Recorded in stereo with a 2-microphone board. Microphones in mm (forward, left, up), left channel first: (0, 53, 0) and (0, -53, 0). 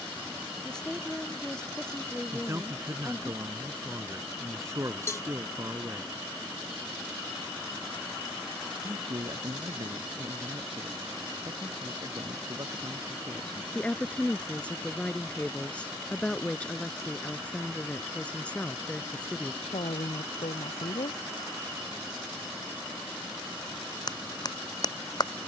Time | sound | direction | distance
0.7 | a woman speaking | 5° left (ahead or behind) | ?
2.3 | a man speaking | 30° right (ahead or behind) | ?
5.1 | a cowbell | 30° left (ahead or behind) | ?
8.8 | a man speaking | 45° right (ahead or behind) | ?
13.7 | a woman speaking | 10° left (ahead or behind) | ?
19.6 | a woman speaking | 80° left | ?
24.1 | a clap | 40° left (ahead or behind) | ?